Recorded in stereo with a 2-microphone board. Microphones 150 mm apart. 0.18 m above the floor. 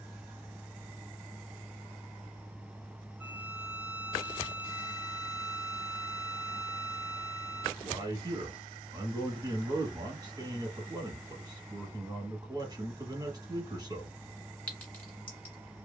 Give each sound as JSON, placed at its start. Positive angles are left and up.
{"t": 3.2, "sound": "a violin", "side_deg": -10, "distance_m": 0.6}
{"t": 7.8, "sound": "a man speaking", "side_deg": -25, "distance_m": 1.1}
{"t": 14.7, "sound": "a clink", "side_deg": 5, "distance_m": 1.6}